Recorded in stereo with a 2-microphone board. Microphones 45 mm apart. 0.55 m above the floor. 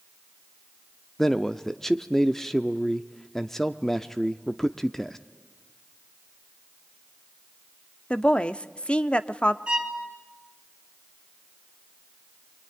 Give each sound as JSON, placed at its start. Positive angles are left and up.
{"t": 1.2, "sound": "a man speaking", "side_deg": 10, "distance_m": 0.7}
{"t": 8.1, "sound": "a woman speaking", "side_deg": 25, "distance_m": 0.6}
{"t": 9.7, "sound": "a violin", "side_deg": -20, "distance_m": 1.8}